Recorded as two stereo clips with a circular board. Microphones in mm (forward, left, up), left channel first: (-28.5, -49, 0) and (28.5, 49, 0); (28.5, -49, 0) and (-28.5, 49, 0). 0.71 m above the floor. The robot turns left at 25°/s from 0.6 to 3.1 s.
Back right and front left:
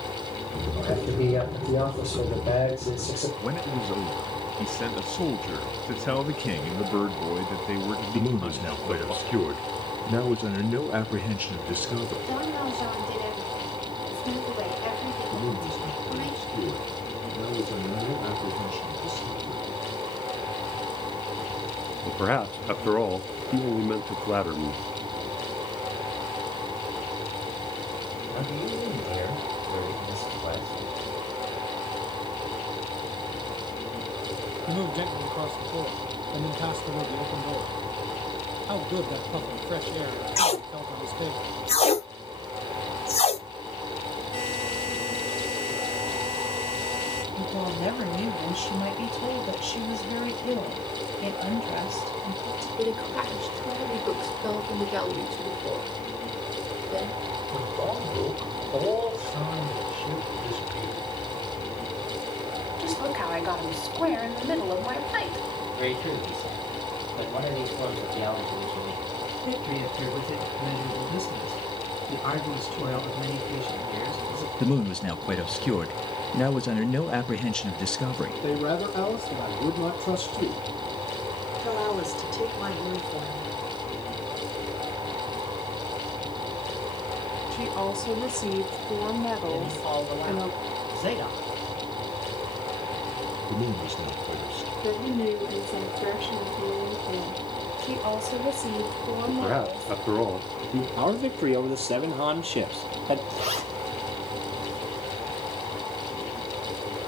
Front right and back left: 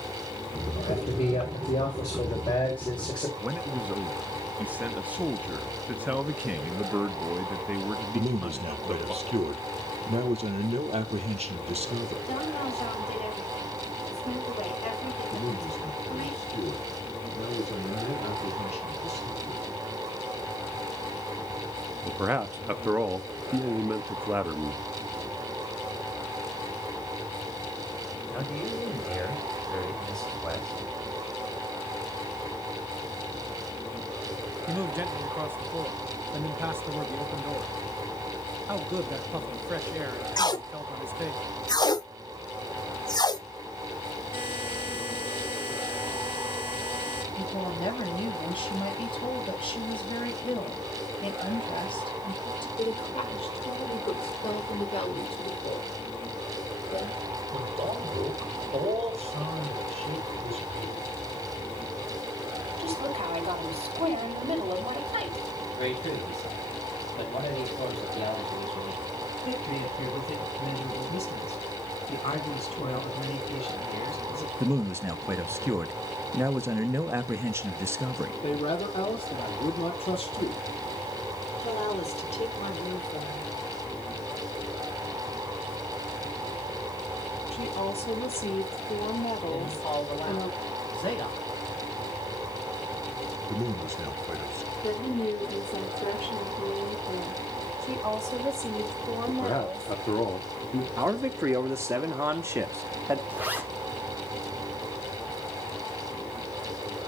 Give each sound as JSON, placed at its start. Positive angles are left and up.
{"t": 0.8, "sound": "a man speaking", "azimuth_deg": -50, "distance_m": 3.0}
{"t": 3.4, "sound": "a man speaking", "azimuth_deg": 175, "distance_m": 0.6}
{"t": 8.1, "sound": "a man speaking", "azimuth_deg": 135, "distance_m": 1.5}
{"t": 12.2, "sound": "a woman speaking", "azimuth_deg": -80, "distance_m": 4.0}
{"t": 15.3, "sound": "a man speaking", "azimuth_deg": -85, "distance_m": 8.0}
{"t": 22.1, "sound": "a man speaking", "azimuth_deg": 175, "distance_m": 0.7}
{"t": 28.3, "sound": "a man speaking", "azimuth_deg": -140, "distance_m": 3.0}
{"t": 34.7, "sound": "a man speaking", "azimuth_deg": 55, "distance_m": 1.0}
{"t": 40.4, "sound": "tape being pulled", "azimuth_deg": -110, "distance_m": 0.5}
{"t": 44.3, "sound": "a buzzer", "azimuth_deg": 85, "distance_m": 2.5}
{"t": 47.3, "sound": "a woman speaking", "azimuth_deg": -105, "distance_m": 3.5}
{"t": 52.8, "sound": "a woman speaking", "azimuth_deg": -25, "distance_m": 2.5}
{"t": 57.5, "sound": "a man speaking", "azimuth_deg": 140, "distance_m": 3.5}
{"t": 62.8, "sound": "a woman speaking", "azimuth_deg": 140, "distance_m": 3.0}
{"t": 65.8, "sound": "a man speaking", "azimuth_deg": -85, "distance_m": 6.5}
{"t": 69.5, "sound": "a man speaking", "azimuth_deg": -90, "distance_m": 6.0}
{"t": 74.6, "sound": "a man speaking", "azimuth_deg": 165, "distance_m": 0.8}
{"t": 78.4, "sound": "a man speaking", "azimuth_deg": -90, "distance_m": 1.3}
{"t": 81.6, "sound": "a woman speaking", "azimuth_deg": -60, "distance_m": 3.0}
{"t": 87.5, "sound": "a woman speaking", "azimuth_deg": -35, "distance_m": 1.9}
{"t": 89.5, "sound": "a man speaking", "azimuth_deg": -105, "distance_m": 3.5}
{"t": 93.5, "sound": "a man speaking", "azimuth_deg": 55, "distance_m": 1.4}
{"t": 94.8, "sound": "a woman speaking", "azimuth_deg": -100, "distance_m": 5.0}
{"t": 97.8, "sound": "a woman speaking", "azimuth_deg": 55, "distance_m": 2.5}
{"t": 99.3, "sound": "a man speaking", "azimuth_deg": -20, "distance_m": 1.1}
{"t": 101.0, "sound": "a man speaking", "azimuth_deg": 55, "distance_m": 1.3}
{"t": 103.3, "sound": "a zipper", "azimuth_deg": 45, "distance_m": 1.3}